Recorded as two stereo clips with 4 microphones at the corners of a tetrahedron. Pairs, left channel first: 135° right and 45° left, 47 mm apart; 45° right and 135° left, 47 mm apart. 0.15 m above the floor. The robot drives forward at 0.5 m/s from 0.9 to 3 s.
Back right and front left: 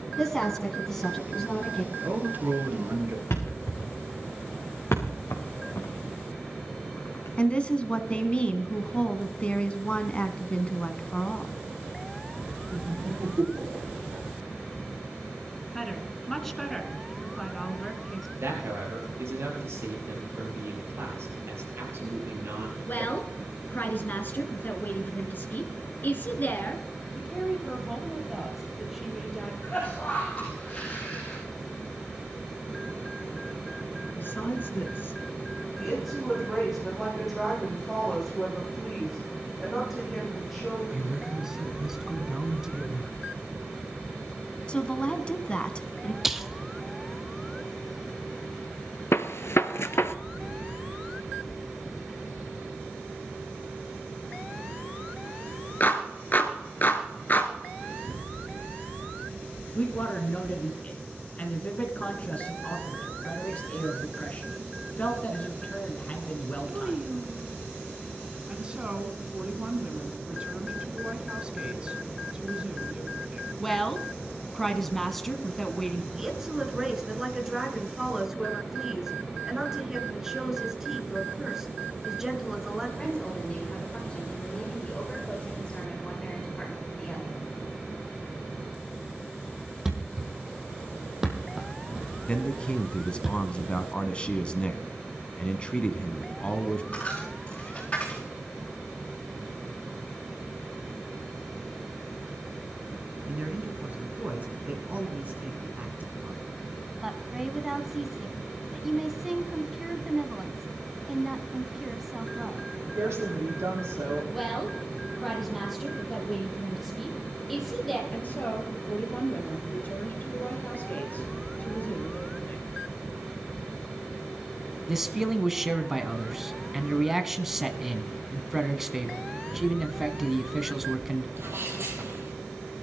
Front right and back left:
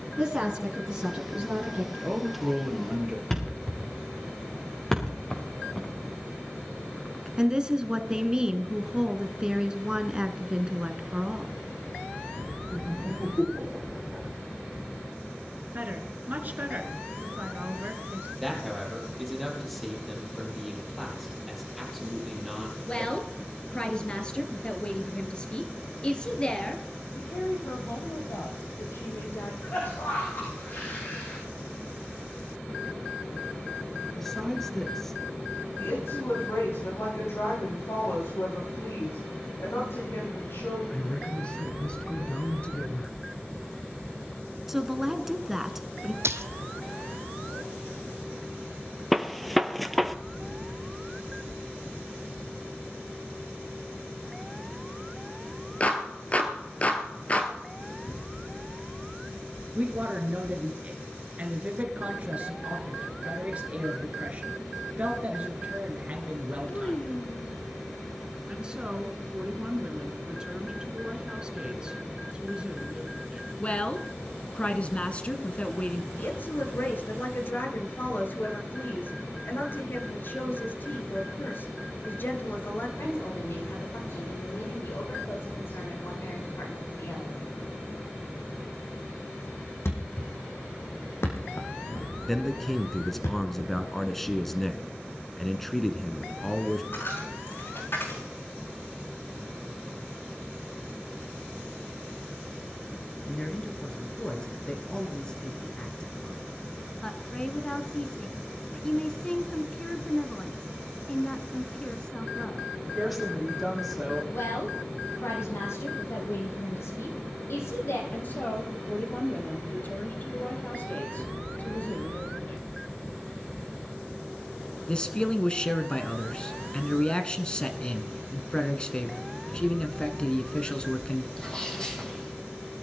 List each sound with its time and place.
0.2 s a woman speaking: 160° left, 1.8 m; by 1.8 s 170° left, 2.0 m
1.9 s a man speaking: 55° left, 3 m; by 3.2 s 65° left, 2.5 m
3.3 s a thud: 125° right, 3 m
7.4 s a woman speaking: 175° right, 1.2 m
12.7 s laughter: 20° left, 8 m
15.7 s a woman speaking: 145° left, 2 m
18.4 s a man speaking: 45° left, 4.5 m
22.9 s a woman speaking: 105° right, 2 m
27.1 s a woman speaking: 40° right, 4.5 m
29.6 s a cough: 70° right, 5 m
34.2 s a woman speaking: 125° right, 1.8 m
35.8 s a woman speaking: 40° right, 9 m
40.9 s a woman speaking: 20° right, 1.8 m
44.7 s a woman speaking: 150° right, 1.1 m
46.2 s a splash: 130° left, 0.8 m
49.1 s a gunshot: 135° right, 0.7 m
55.8 s a clap: 100° right, 1.8 m
59.7 s a man speaking: straight behind, 2.0 m
66.7 s a child speaking: 5° right, 1.0 m
68.5 s a woman speaking: 90° left, 1.6 m
73.6 s a woman speaking: 55° right, 1.2 m
76.2 s a woman speaking: 35° right, 2.5 m
83.0 s a woman speaking: 65° right, 9.5 m
89.8 s a thud: 35° right, 2.5 m
92.3 s a man speaking: 125° right, 1.1 m
96.9 s a dropped coin: 75° right, 7 m
103.3 s a man speaking: 15° left, 2 m
107.0 s a woman speaking: 20° right, 1.0 m
113.0 s a woman speaking: 45° left, 7 m
114.3 s a woman speaking: 45° right, 5 m
118.1 s a woman speaking: 90° right, 3.5 m
124.9 s a man speaking: 25° right, 1.1 m
131.4 s a sneeze: 25° left, 5 m